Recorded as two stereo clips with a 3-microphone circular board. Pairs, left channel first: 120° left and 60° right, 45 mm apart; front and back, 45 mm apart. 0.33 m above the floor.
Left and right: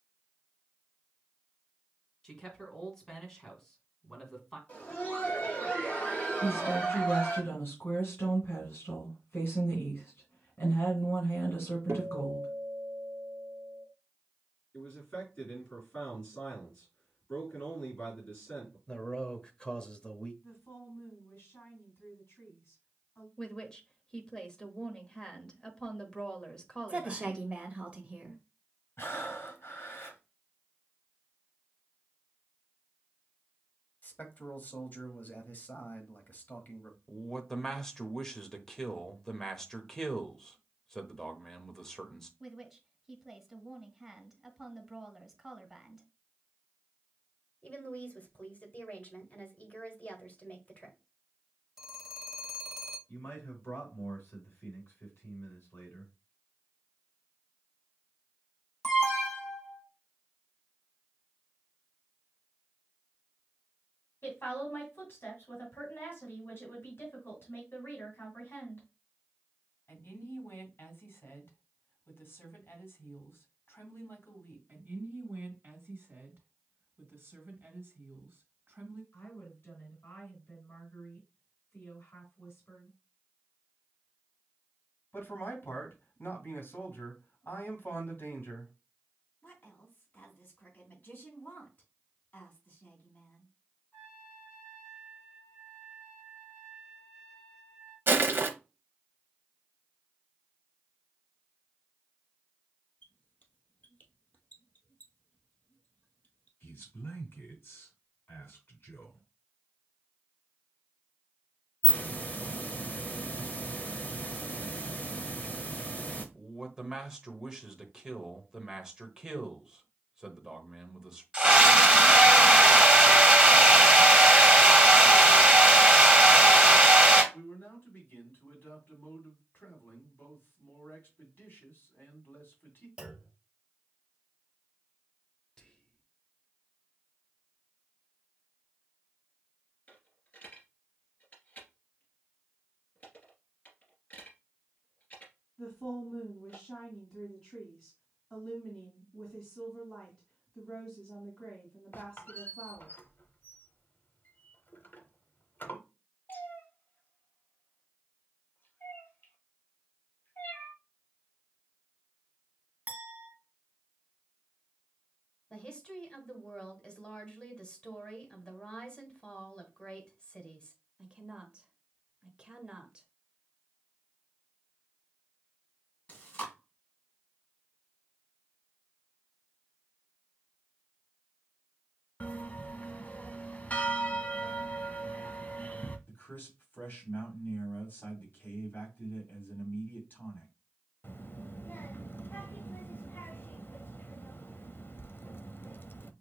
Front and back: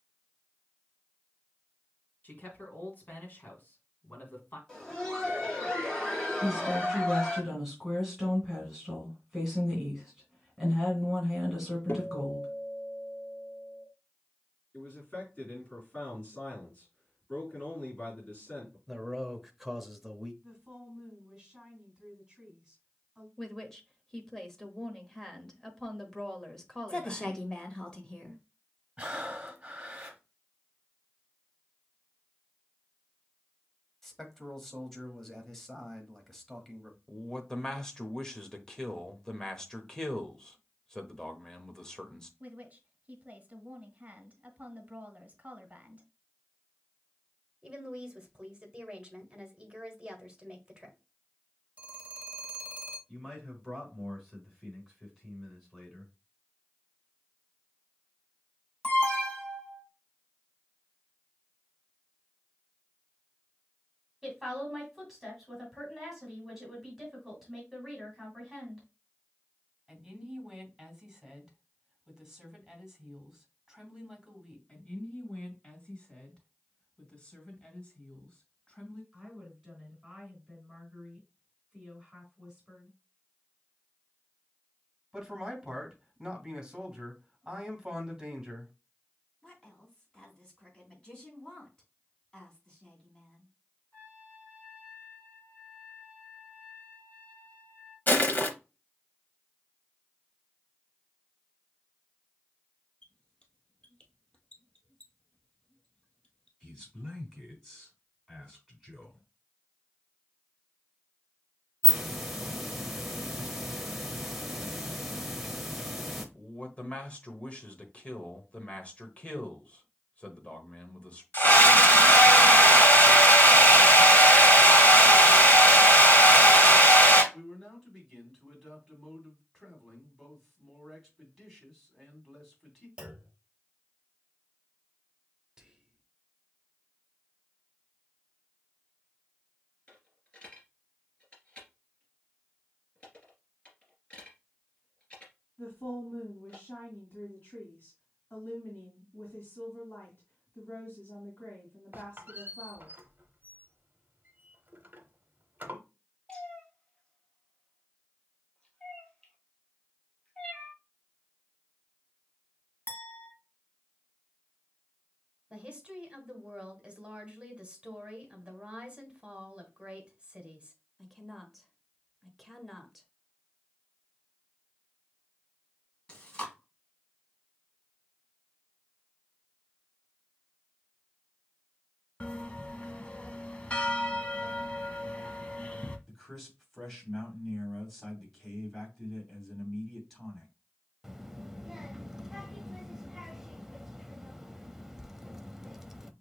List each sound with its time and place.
2.2 s a man speaking: 40° left, 2.5 m
4.7 s laughter: 70° left, 2 m
6.4 s a woman speaking: 95° left, 2.5 m
11.9 s a guitar: 30° right, 1.7 m
14.7 s a man speaking: 70° left, 3.5 m
18.9 s a man speaking: 95° left, 0.9 m
20.4 s a woman speaking: 95° left, 3 m
23.4 s a woman speaking: 70° left, 1.0 m
26.9 s a woman speaking: 50° right, 1.3 m
29.0 s breathing: 120° left, 1.4 m
34.0 s a man speaking: 80° left, 1.3 m
37.1 s a man speaking: 50° left, 0.9 m
42.4 s a woman speaking: 145° right, 1.2 m
47.6 s a woman speaking: 125° left, 1.3 m
51.8 s a phone ringing: 135° right, 1.2 m
53.1 s a man speaking: 85° left, 3 m
58.8 s an alarm: 50° left, 2 m
64.2 s a woman speaking: 90° left, 2.5 m
69.9 s a woman speaking: 95° left, 2.5 m
74.7 s a woman speaking: 60° right, 2 m
79.1 s a woman speaking: 85° left, 4 m
85.1 s a man speaking: 105° left, 2 m
89.4 s a woman speaking: 70° left, 3 m
93.9 s a trumpet: 70° left, 4 m
98.1 s crushing: 35° right, 1.0 m
103.0 s a squeak: 60° left, 1.3 m
106.6 s a man speaking: 80° left, 3.5 m
111.8 s a hiss: 95° left, 1.0 m
116.3 s a man speaking: straight ahead, 1.1 m
121.3 s a scream: 5° left, 2.5 m
127.3 s a man speaking: 80° left, 2.5 m
133.0 s a clunk: 125° right, 1.1 m
135.6 s whispering: 145° left, 0.9 m
139.9 s a dropped coin: 60° left, 2.5 m
145.6 s a woman speaking: 50° left, 2.5 m
151.9 s a squeak: 145° left, 0.8 m
156.3 s a cat meowing: 70° left, 1.4 m
162.9 s a clink: 5° right, 1.4 m
165.5 s a woman speaking: 155° left, 1.5 m
171.0 s a woman speaking: 95° right, 0.9 m
176.1 s chewing: 65° left, 2 m
182.2 s a bell: 60° left, 0.7 m
186.1 s a man speaking: 80° left, 2 m
191.0 s a child speaking: 100° left, 0.7 m